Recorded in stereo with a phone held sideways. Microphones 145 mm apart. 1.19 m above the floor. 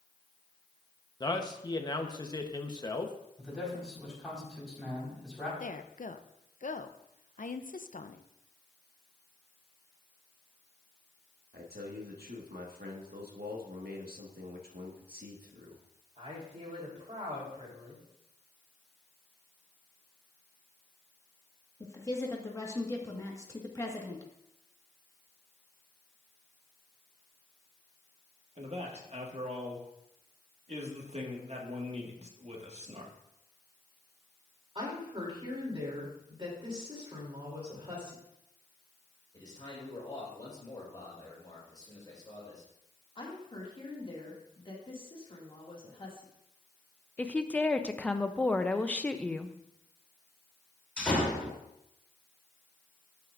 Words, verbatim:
Thus, he announces it himself. The difference which constitutes man is rapid. There, go, go. I insist on it. I tell you the truth, my friends. Those walls were made of something which one could see through. I feel it a proud privilege. It's the visit of the Russian diplomats to the president. And that, after all, is the thing that one needs with a snark. I have heard here and there that this sister-in-law was a hussy. It is time we were off once more, Bob, I remarked as soon as I saw this. I have heard here and there that this sister-in-law was a hussy. If you dare to come aboard, I will shoot you.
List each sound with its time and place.
1.2 s a man speaking: 25° left (ahead or behind), 0.9 m
3.4 s a man speaking: 5° left (ahead or behind), 4.5 m
5.6 s a woman speaking: 60° left (ahead or behind), 0.6 m
11.5 s a man speaking: 85° right, 1.5 m
16.2 s a man speaking: 45° right (ahead or behind), 3.5 m
21.8 s a woman speaking: 20° left (ahead or behind), 1.6 m
28.6 s a man speaking: 45° right (ahead or behind), 1.7 m
34.8 s a woman speaking: 35° right (ahead or behind), 3 m
39.3 s a man speaking: 25° left (ahead or behind), 4.5 m
43.2 s a woman speaking: 35° left (ahead or behind), 2 m
47.2 s a woman speaking: 10° left (ahead or behind), 0.6 m
51.0 s a door slam: 5° left (ahead or behind), 3.5 m